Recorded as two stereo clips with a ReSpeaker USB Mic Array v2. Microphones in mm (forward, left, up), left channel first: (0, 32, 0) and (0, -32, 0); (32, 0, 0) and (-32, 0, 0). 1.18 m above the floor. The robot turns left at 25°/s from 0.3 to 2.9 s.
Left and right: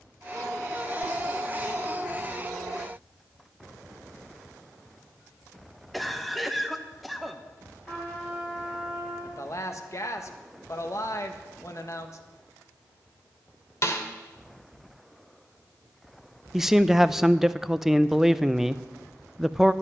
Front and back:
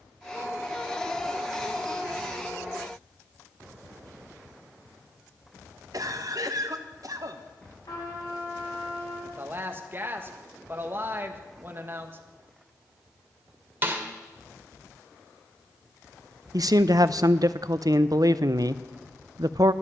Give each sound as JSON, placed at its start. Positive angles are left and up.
{"t": 5.9, "sound": "a cough", "azimuth_deg": 180, "distance_m": 1.1}
{"t": 7.8, "sound": "a trumpet", "azimuth_deg": 10, "distance_m": 7.0}
{"t": 9.2, "sound": "a woman speaking", "azimuth_deg": 125, "distance_m": 1.4}
{"t": 13.8, "sound": "a snare drum", "azimuth_deg": 125, "distance_m": 1.8}
{"t": 16.5, "sound": "a man speaking", "azimuth_deg": -175, "distance_m": 0.5}